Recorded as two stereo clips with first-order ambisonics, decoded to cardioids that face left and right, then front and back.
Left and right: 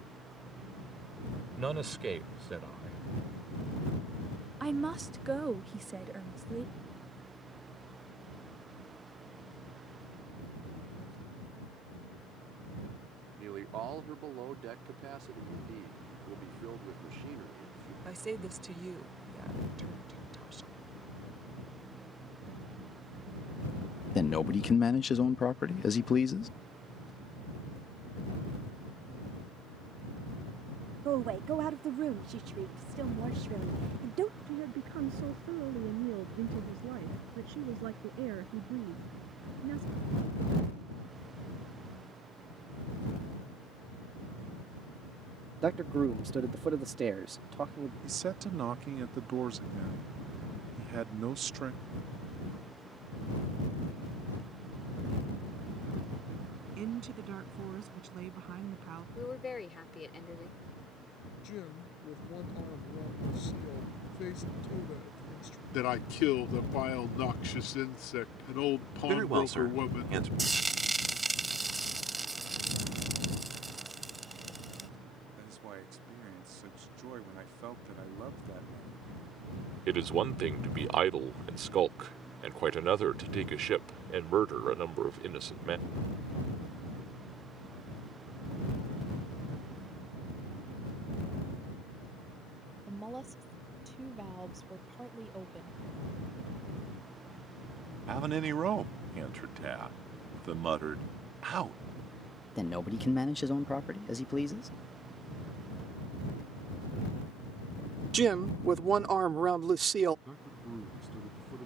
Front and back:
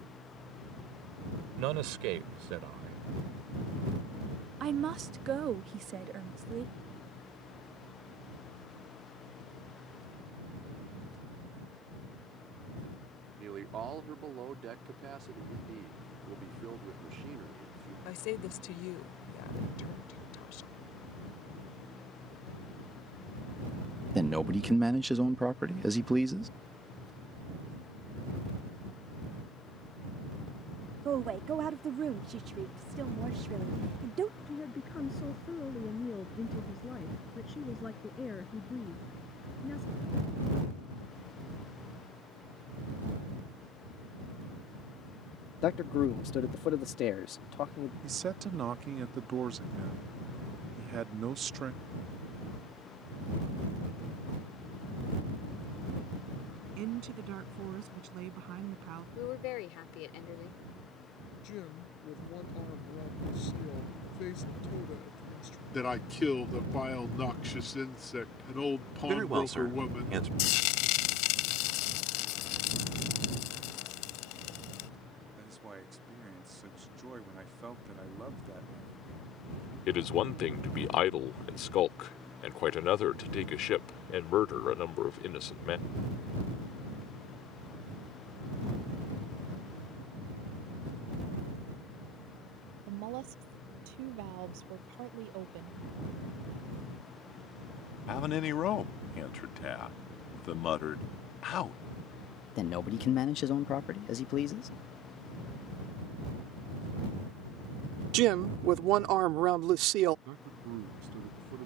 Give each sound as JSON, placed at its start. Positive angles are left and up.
{"t": 1.6, "sound": "a man speaking", "azimuth_deg": -160}
{"t": 4.6, "sound": "a woman speaking", "azimuth_deg": -155}
{"t": 13.4, "sound": "a man speaking", "azimuth_deg": -130}
{"t": 18.1, "sound": "a woman speaking", "azimuth_deg": -15}
{"t": 24.1, "sound": "a man speaking", "azimuth_deg": 100}
{"t": 31.1, "sound": "a woman speaking", "azimuth_deg": -125}
{"t": 34.5, "sound": "a woman speaking", "azimuth_deg": -75}
{"t": 45.6, "sound": "a man speaking", "azimuth_deg": -30}
{"t": 48.0, "sound": "a man speaking", "azimuth_deg": -130}
{"t": 56.8, "sound": "a woman speaking", "azimuth_deg": -140}
{"t": 59.1, "sound": "a woman speaking", "azimuth_deg": 15}
{"t": 61.4, "sound": "a woman speaking", "azimuth_deg": 40}
{"t": 65.7, "sound": "a man speaking", "azimuth_deg": 75}
{"t": 69.1, "sound": "a man speaking", "azimuth_deg": -120}
{"t": 70.4, "sound": "frying", "azimuth_deg": -10}
{"t": 75.4, "sound": "a man speaking", "azimuth_deg": -110}
{"t": 79.9, "sound": "a man speaking", "azimuth_deg": -40}
{"t": 92.9, "sound": "a woman speaking", "azimuth_deg": -175}
{"t": 98.1, "sound": "a man speaking", "azimuth_deg": -40}
{"t": 102.6, "sound": "a man speaking", "azimuth_deg": 10}
{"t": 108.1, "sound": "a woman speaking", "azimuth_deg": -155}
{"t": 110.2, "sound": "a man speaking", "azimuth_deg": -175}